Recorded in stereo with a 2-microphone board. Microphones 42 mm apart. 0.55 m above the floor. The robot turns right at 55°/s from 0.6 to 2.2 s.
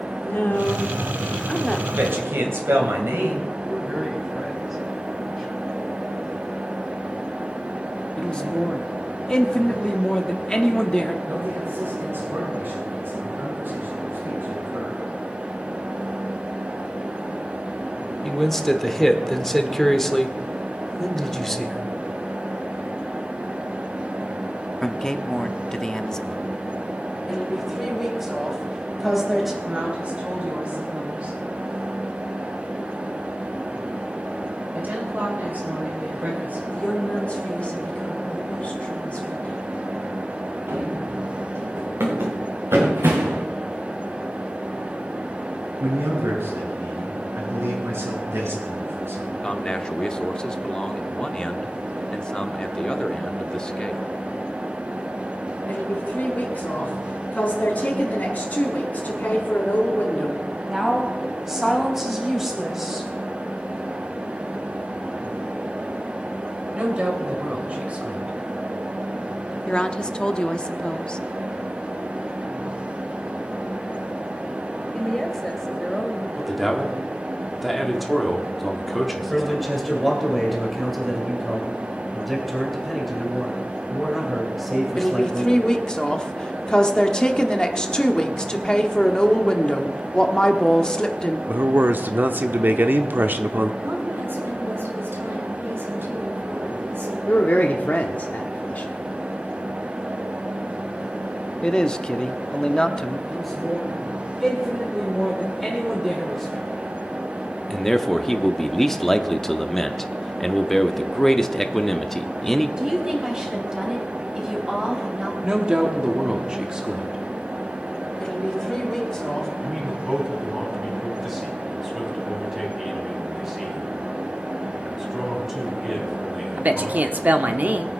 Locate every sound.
0.2 s a woman speaking: 110° left, 1.2 m; by 1.8 s 175° left, 1.2 m
1.9 s a man speaking: 55° right (ahead or behind), 2.5 m; by 3.5 s 70° right (ahead or behind), 2.5 m
3.6 s a man speaking: 5° right (ahead or behind), 4 m
8.2 s a man speaking: 20° left (ahead or behind), 0.8 m
11.3 s a man speaking: 65° right (ahead or behind), 5.5 m
18.2 s a man speaking: 10° left (ahead or behind), 1.1 m
24.8 s a man speaking: 15° left (ahead or behind), 0.7 m
27.3 s a woman speaking: 5° right (ahead or behind), 4 m
29.6 s a woman speaking: 35° right (ahead or behind), 6.5 m
34.7 s a woman speaking: 45° right (ahead or behind), 2.5 m
36.7 s a woman speaking: 30° left (ahead or behind), 4 m
40.7 s running footsteps: 75° right (ahead or behind), 5.5 m
45.8 s a man speaking: 85° right, 5.5 m
49.4 s a man speaking: 20° left (ahead or behind), 0.9 m
55.7 s a woman speaking: 35° left (ahead or behind), 4.5 m
60.7 s a woman speaking: 10° right (ahead or behind), 3.5 m
66.7 s a woman speaking: 30° right (ahead or behind), 3 m
69.7 s a woman speaking: 20° left (ahead or behind), 0.6 m
74.9 s a woman speaking: 10° left (ahead or behind), 2 m
76.4 s a man speaking: centre (ahead or behind), 1.4 m
79.3 s a man speaking: centre (ahead or behind), 2.5 m
85.0 s a woman speaking: 20° left (ahead or behind), 1.0 m
91.5 s a man speaking: 50° right (ahead or behind), 0.9 m
93.8 s a woman speaking: 70° right (ahead or behind), 5.5 m
97.3 s a man speaking: 45° left (ahead or behind), 0.9 m
101.6 s a man speaking: 20° left (ahead or behind), 0.7 m
103.3 s a man speaking: centre (ahead or behind), 1.6 m
107.7 s a man speaking: 10° left (ahead or behind), 0.7 m
112.8 s a woman speaking: 15° right (ahead or behind), 3 m
115.4 s a woman speaking: 20° right (ahead or behind), 1.1 m
118.2 s a woman speaking: 15° left (ahead or behind), 3.5 m
119.6 s a man speaking: 10° right (ahead or behind), 4 m
126.6 s a man speaking: 45° right (ahead or behind), 0.9 m